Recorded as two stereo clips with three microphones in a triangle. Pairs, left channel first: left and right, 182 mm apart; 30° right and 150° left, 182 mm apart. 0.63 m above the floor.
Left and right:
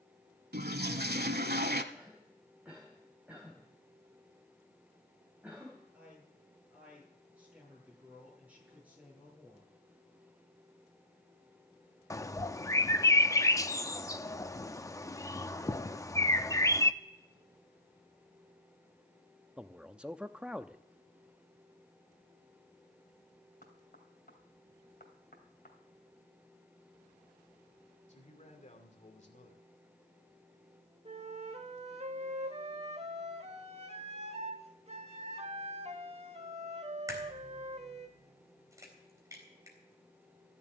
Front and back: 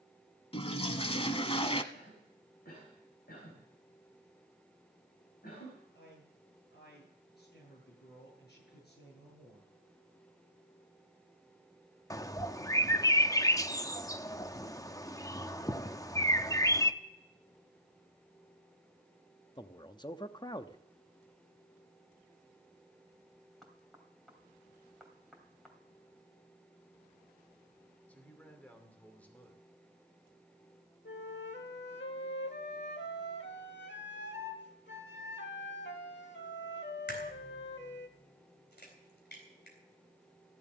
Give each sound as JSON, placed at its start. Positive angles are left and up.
{"t": 0.5, "sound": "a toilet flushing", "azimuth_deg": -85, "distance_m": 0.9}
{"t": 1.9, "sound": "a cough", "azimuth_deg": -10, "distance_m": 4.0}
{"t": 5.9, "sound": "a man speaking", "azimuth_deg": -10, "distance_m": 8.0}
{"t": 12.1, "sound": "a bird", "azimuth_deg": 30, "distance_m": 0.6}
{"t": 19.6, "sound": "a man speaking", "azimuth_deg": -10, "distance_m": 0.6}
{"t": 23.6, "sound": "knocking", "azimuth_deg": 60, "distance_m": 2.5}
{"t": 28.1, "sound": "a man speaking", "azimuth_deg": 50, "distance_m": 2.5}
{"t": 31.1, "sound": "a flute", "azimuth_deg": -35, "distance_m": 1.2}
{"t": 37.1, "sound": "a crack", "azimuth_deg": -20, "distance_m": 4.0}